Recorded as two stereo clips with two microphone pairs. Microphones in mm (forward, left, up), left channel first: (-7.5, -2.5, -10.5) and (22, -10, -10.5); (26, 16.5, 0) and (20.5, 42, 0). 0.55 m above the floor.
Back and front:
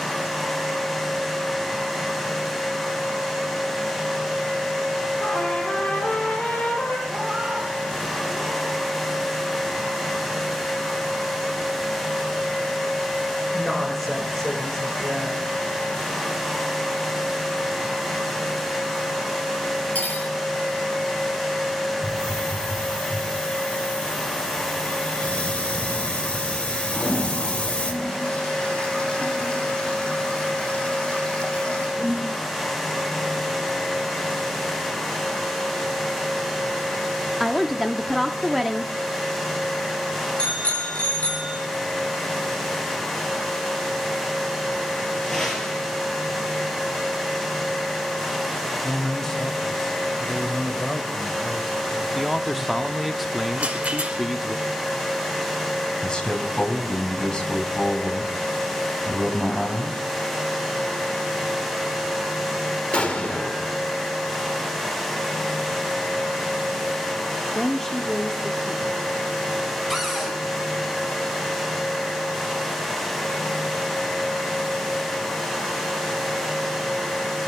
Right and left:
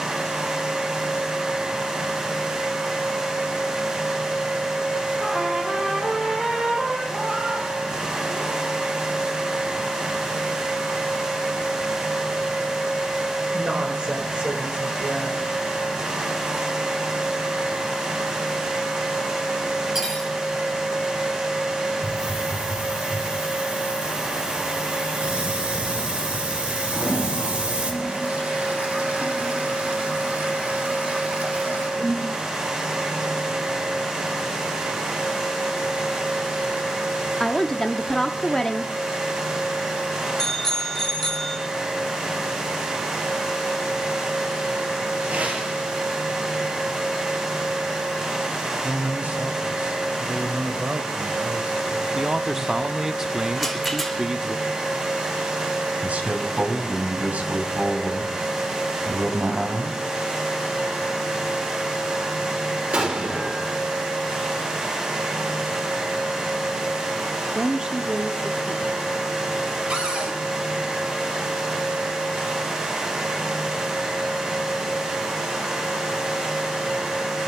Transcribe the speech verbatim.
Nonsense, yeah. I wanted them to put off the wedding. The author solemnly explained that the two trees were and stepped forward and gracefully forward. I rubbed my eye. Then she raised the tree.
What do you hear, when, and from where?
5.2 s a trumpet: 165° left, 9 m
7.1 s a cat meowing: 55° left, 5 m
13.5 s a woman speaking: 80° left, 1.9 m
19.9 s cutlery clinking: 175° left, 7.5 m
22.0 s a hiss: 130° left, 2.5 m
26.9 s a toilet flushing: 115° left, 5 m
32.0 s a whoosh: 50° left, 2.5 m
37.4 s a woman speaking: 95° right, 0.7 m
40.4 s a bicycle bell: 155° right, 6.5 m
45.2 s a whoosh: 90° left, 7 m
48.8 s a man speaking: 90° left, 2.5 m
52.1 s a man speaking: 70° left, 0.7 m
53.6 s a rattle: 10° left, 2.5 m
56.0 s a man speaking: 110° left, 3 m
62.9 s an explosion: 140° left, 2 m
67.5 s a woman speaking: 100° left, 0.9 m
69.9 s a cupboard door: 75° left, 3.5 m